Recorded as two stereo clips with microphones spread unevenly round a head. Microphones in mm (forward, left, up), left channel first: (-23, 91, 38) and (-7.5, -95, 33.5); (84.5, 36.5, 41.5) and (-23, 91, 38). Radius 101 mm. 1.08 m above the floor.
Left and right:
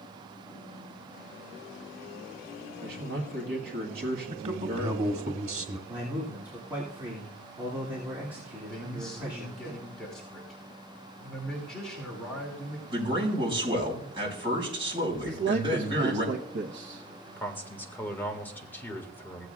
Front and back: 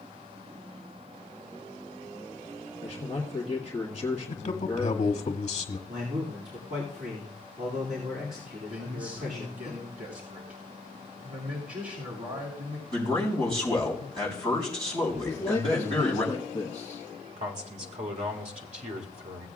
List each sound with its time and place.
2.8 s a man speaking: 120° right, 1.5 m
4.3 s a man speaking: 35° right, 1.4 m
5.9 s a man speaking: 165° right, 2.5 m
8.7 s a man speaking: straight behind, 2.5 m
12.9 s a man speaking: 150° right, 4.5 m
15.2 s a man speaking: 110° right, 0.9 m
17.4 s a man speaking: 175° left, 1.7 m